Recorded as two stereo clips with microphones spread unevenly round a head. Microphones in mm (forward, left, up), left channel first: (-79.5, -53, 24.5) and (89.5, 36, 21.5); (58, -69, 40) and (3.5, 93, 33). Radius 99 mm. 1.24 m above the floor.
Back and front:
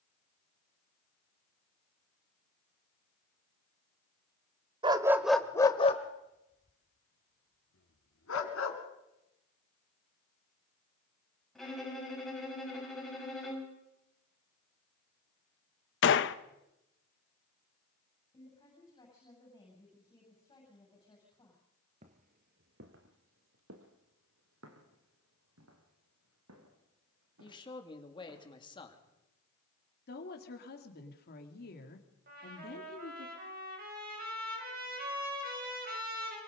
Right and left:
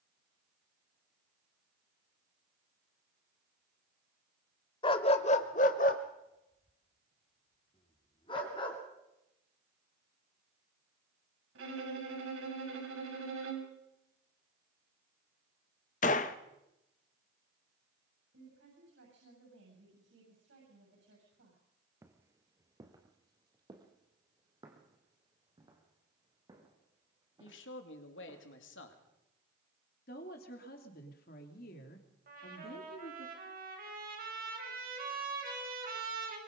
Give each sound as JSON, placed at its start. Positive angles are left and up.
{"t": 4.8, "sound": "a dog barking", "azimuth_deg": -25, "distance_m": 1.2}
{"t": 11.6, "sound": "a violin", "azimuth_deg": 120, "distance_m": 7.0}
{"t": 16.0, "sound": "a gunshot", "azimuth_deg": -125, "distance_m": 0.9}
{"t": 18.3, "sound": "a woman speaking", "azimuth_deg": 135, "distance_m": 8.0}
{"t": 22.0, "sound": "footsteps", "azimuth_deg": 45, "distance_m": 1.4}
{"t": 27.4, "sound": "a man speaking", "azimuth_deg": -85, "distance_m": 3.0}
{"t": 30.1, "sound": "a woman speaking", "azimuth_deg": -115, "distance_m": 3.0}
{"t": 32.3, "sound": "a trumpet", "azimuth_deg": 75, "distance_m": 6.0}